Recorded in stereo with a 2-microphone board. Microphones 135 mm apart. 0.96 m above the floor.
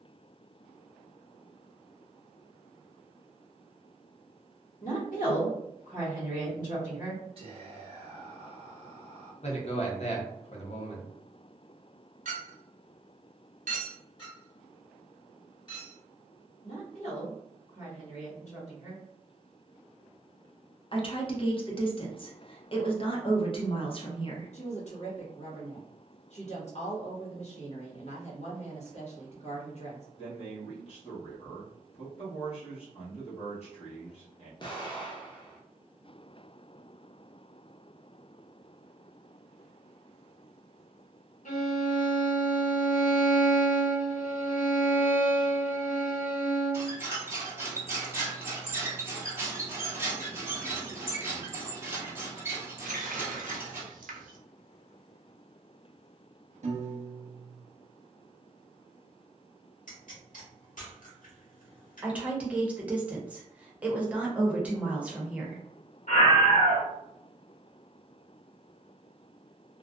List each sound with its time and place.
4.8 s a woman speaking: 75° left (ahead or behind), 1.1 m
7.4 s whispering: 45° right (ahead or behind), 1.0 m
9.4 s a man speaking: 50° left (ahead or behind), 0.7 m
12.2 s a clink: 70° right (ahead or behind), 0.6 m
14.2 s a clink: 30° left (ahead or behind), 1.4 m
16.6 s a woman speaking: 55° left (ahead or behind), 1.3 m
20.9 s a woman speaking: 40° left (ahead or behind), 0.7 m
24.5 s a woman speaking: 55° left (ahead or behind), 1.1 m
30.1 s a man speaking: 45° left (ahead or behind), 1.1 m
34.6 s an explosion: 35° left (ahead or behind), 0.6 m
41.5 s a violin: 75° left (ahead or behind), 0.8 m
46.7 s a squeak: 15° right (ahead or behind), 1.2 m
52.8 s a running tap: 85° right, 0.6 m
56.6 s a piano: 55° right (ahead or behind), 0.7 m
59.9 s a pop: 75° left (ahead or behind), 1.1 m
62.0 s a woman speaking: 10° right (ahead or behind), 0.8 m
66.1 s a scream: 65° left (ahead or behind), 1.3 m